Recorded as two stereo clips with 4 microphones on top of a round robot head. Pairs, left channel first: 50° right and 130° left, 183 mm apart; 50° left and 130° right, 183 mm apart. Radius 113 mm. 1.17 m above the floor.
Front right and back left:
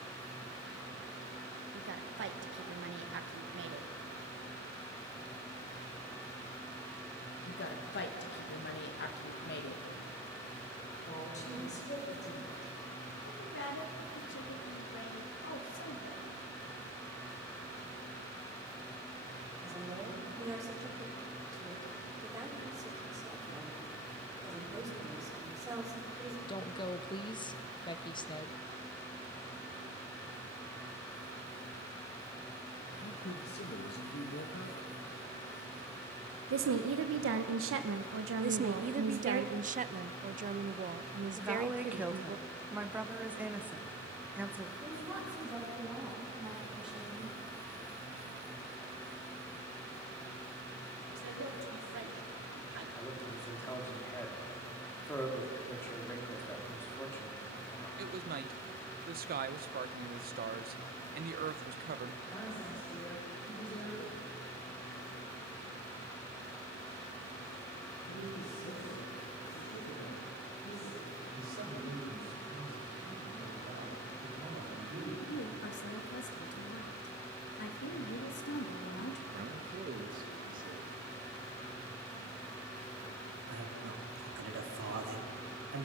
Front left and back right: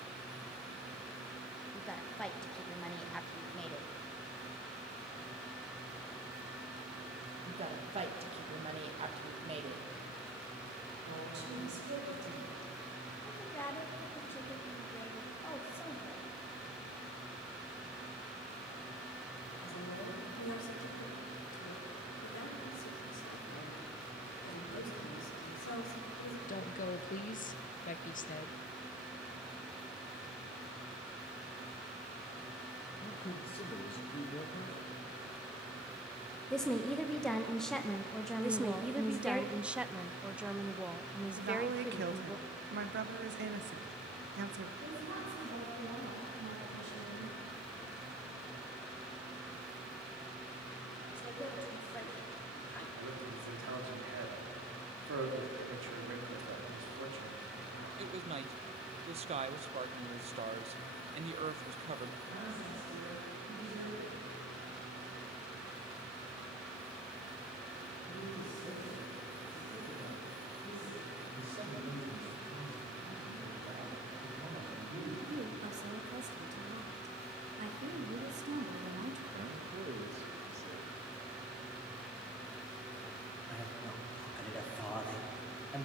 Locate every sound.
1.7 s a woman speaking: 135° left, 1.7 m
7.5 s a woman speaking: 75° right, 1.8 m
11.1 s a woman speaking: 100° right, 6 m
13.2 s a woman speaking: 30° right, 1.8 m
19.6 s a woman speaking: 60° left, 4 m
26.5 s a woman speaking: 15° left, 0.9 m
33.0 s a man speaking: 15° right, 1.3 m
36.5 s a woman speaking: 135° left, 0.8 m
38.4 s a woman speaking: 145° left, 0.8 m
41.4 s a woman speaking: 150° right, 1.2 m
44.8 s a woman speaking: 145° right, 9.5 m
51.1 s a man speaking: 130° left, 3.5 m
53.0 s a man speaking: 130° right, 3 m
58.0 s a man speaking: 170° left, 0.7 m
62.2 s a woman speaking: 115° right, 6 m
68.1 s a man speaking: 30° right, 7.5 m
71.3 s a man speaking: 170° left, 5.5 m
75.3 s a woman speaking: 75° right, 1.6 m
79.3 s a man speaking: 175° left, 2.0 m
83.5 s a man speaking: 135° left, 2.5 m